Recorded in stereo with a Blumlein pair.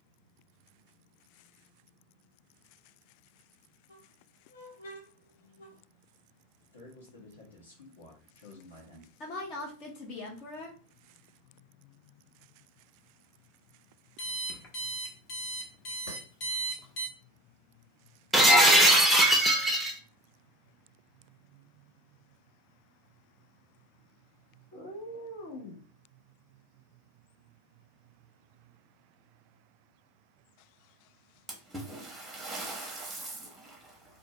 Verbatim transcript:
Third was the detective Sweetwater, chosen by him. Am I not fit to be emperor?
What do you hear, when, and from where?
3.9 s a squeak: 65° left, 0.6 m
6.6 s a man speaking: 65° left, 0.9 m
9.2 s a woman speaking: 40° left, 0.6 m
14.2 s an alarm clock: 35° left, 0.8 m
16.1 s a clap: 70° left, 1.6 m
18.3 s breaking glass: straight ahead, 0.6 m
24.7 s a cat meowing: 55° left, 0.7 m
31.5 s a splash: 10° right, 0.8 m